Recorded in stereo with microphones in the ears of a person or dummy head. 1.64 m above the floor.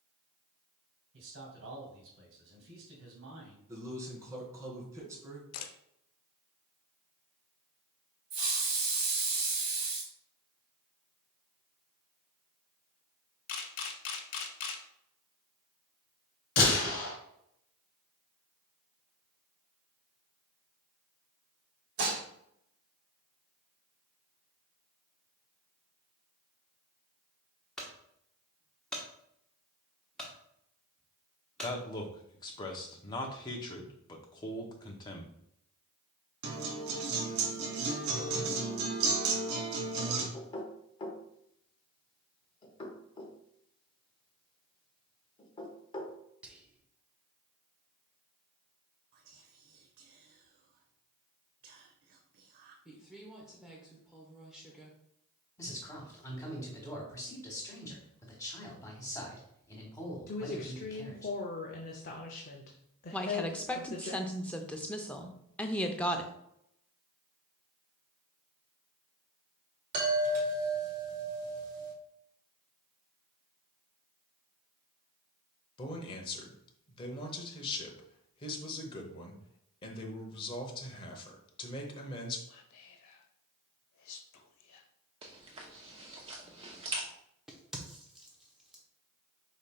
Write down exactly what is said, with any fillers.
He stopped at all of these places and feasted his mind. The Lewis and Clark Club of Pittsburgh. That look expressed not hatred, but cold contempt. Beat three whites of eggs with pulverized sugar. Missus Croft, on coming to the door, perceived a stranger with a child by his side in an old, to his extreme carriage. Horror and astonishment, Mike had expected the sentence of dismissal, and he had got it. Bowen answered, they wanted his ship, his was a good one, and they were resolved to have her, to make amends.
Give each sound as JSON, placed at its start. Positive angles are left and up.
{"t": 1.1, "sound": "a man speaking", "side_deg": -75, "distance_m": 2.0}
{"t": 3.7, "sound": "a man speaking", "side_deg": -15, "distance_m": 1.8}
{"t": 5.5, "sound": "a camera shutter", "side_deg": 80, "distance_m": 0.6}
{"t": 8.3, "sound": "a hiss", "side_deg": -40, "distance_m": 1.6}
{"t": 13.5, "sound": "a camera shutter", "side_deg": 70, "distance_m": 0.8}
{"t": 16.6, "sound": "a gunshot", "side_deg": 60, "distance_m": 2.5}
{"t": 22.0, "sound": "dishes clattering", "side_deg": -55, "distance_m": 1.1}
{"t": 27.8, "sound": "a clunk", "side_deg": 5, "distance_m": 0.9}
{"t": 31.6, "sound": "a man speaking", "side_deg": 20, "distance_m": 0.7}
{"t": 36.4, "sound": "a guitar", "side_deg": -60, "distance_m": 1.8}
{"t": 40.3, "sound": "knocking", "side_deg": 25, "distance_m": 0.8}
{"t": 46.4, "sound": "whispering", "side_deg": -5, "distance_m": 0.7}
{"t": 49.1, "sound": "whispering", "side_deg": -50, "distance_m": 0.5}
{"t": 52.9, "sound": "a woman speaking", "side_deg": 0, "distance_m": 0.9}
{"t": 55.6, "sound": "a man speaking", "side_deg": 15, "distance_m": 1.2}
{"t": 60.3, "sound": "a woman speaking", "side_deg": 45, "distance_m": 0.6}
{"t": 63.1, "sound": "a woman speaking", "side_deg": 5, "distance_m": 0.5}
{"t": 69.9, "sound": "a chime", "side_deg": -50, "distance_m": 1.9}
{"t": 75.8, "sound": "a man speaking", "side_deg": 30, "distance_m": 0.9}
{"t": 82.5, "sound": "whispering", "side_deg": 70, "distance_m": 0.9}
{"t": 85.2, "sound": "chewing", "side_deg": -25, "distance_m": 0.6}
{"t": 87.5, "sound": "a crack", "side_deg": 0, "distance_m": 0.8}